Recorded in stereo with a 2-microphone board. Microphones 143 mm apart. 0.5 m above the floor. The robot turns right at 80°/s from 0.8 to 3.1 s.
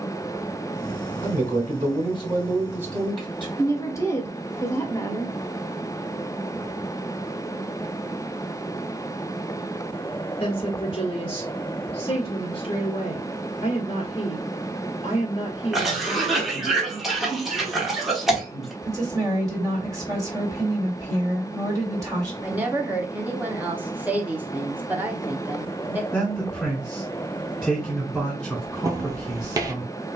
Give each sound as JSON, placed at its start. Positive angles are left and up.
{"t": 1.2, "sound": "a man speaking", "azimuth_deg": 65, "distance_m": 2.5}
{"t": 3.6, "sound": "a woman speaking", "side_deg": 20, "distance_m": 0.7}
{"t": 10.4, "sound": "a woman speaking", "side_deg": 40, "distance_m": 1.4}
{"t": 15.7, "sound": "a cough", "side_deg": 0, "distance_m": 1.0}
{"t": 18.8, "sound": "a woman speaking", "side_deg": -25, "distance_m": 1.6}
{"t": 22.4, "sound": "a woman speaking", "side_deg": -10, "distance_m": 0.8}
{"t": 26.1, "sound": "a man speaking", "side_deg": 0, "distance_m": 1.3}
{"t": 28.9, "sound": "footsteps", "side_deg": -25, "distance_m": 0.7}